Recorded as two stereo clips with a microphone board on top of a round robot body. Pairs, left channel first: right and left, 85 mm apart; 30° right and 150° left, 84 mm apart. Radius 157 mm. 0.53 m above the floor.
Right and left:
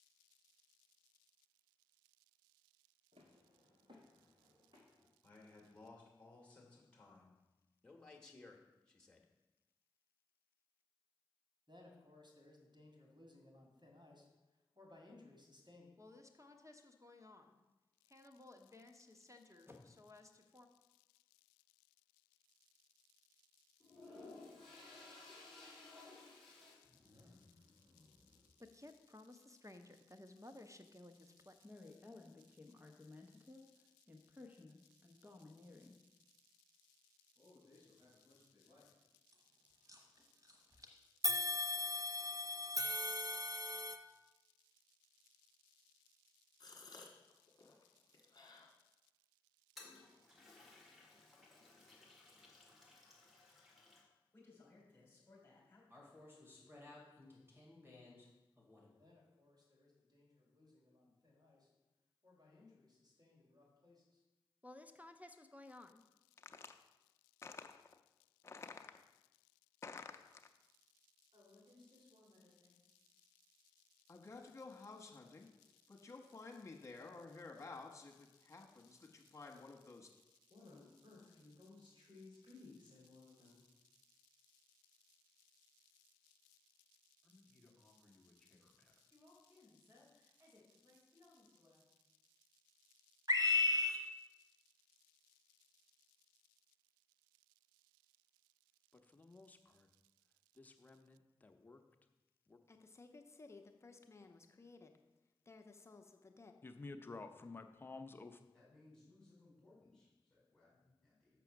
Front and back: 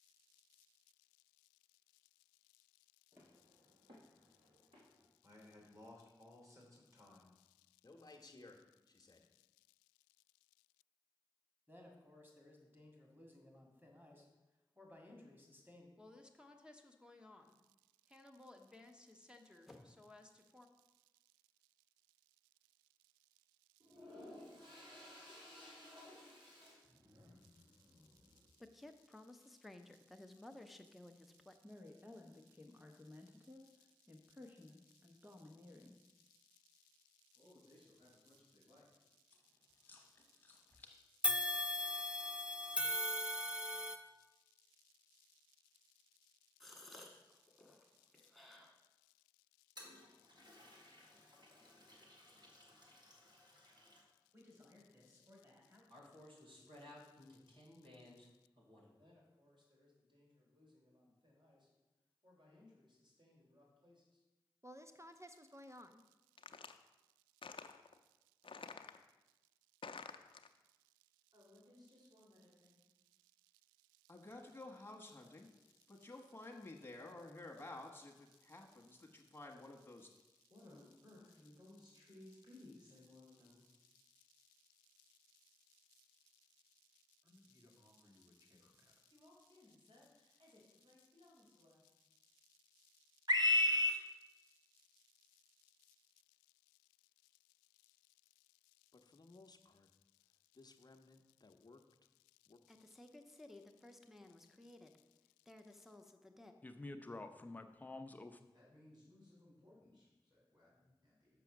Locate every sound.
3.1 s footsteps: 80° left, 0.8 m; by 5.1 s 135° left, 3.5 m
5.2 s a man speaking: 165° right, 3 m
7.8 s a man speaking: 10° right, 1.1 m
11.7 s a man speaking: 85° left, 2 m
16.0 s a woman speaking: 75° left, 1.1 m
19.7 s a whoosh: 65° left, 1.3 m
23.8 s a toilet flushing: straight behind, 5 m
26.8 s a zipper: 125° left, 1.7 m
28.6 s a woman speaking: 60° left, 0.8 m
31.6 s a woman speaking: 120° left, 1.1 m
37.4 s a man speaking: 145° left, 5 m
39.3 s chewing: 40° left, 0.9 m
41.2 s a bell: 75° left, 0.7 m
46.6 s a gasp: 125° right, 1.5 m
49.8 s a toilet flushing: 175° left, 1.9 m
54.3 s a man speaking: 155° right, 3 m
55.9 s a man speaking: 150° left, 3 m
59.0 s a man speaking: 130° left, 3 m
64.6 s a woman speaking: 150° left, 0.7 m
66.4 s a crack: 30° right, 0.5 m
71.3 s a woman speaking: 115° left, 2.5 m
74.1 s a man speaking: 75° right, 1.4 m
80.5 s a woman speaking: 110° left, 2.5 m
87.2 s a man speaking: 170° right, 2 m
89.1 s a woman speaking: 155° left, 3.5 m
93.3 s a scream: 125° left, 1.5 m
98.9 s a man speaking: 25° right, 0.9 m
102.7 s a woman speaking: 125° right, 1.0 m
106.6 s a man speaking: 75° right, 0.8 m
108.5 s a man speaking: 175° right, 4.5 m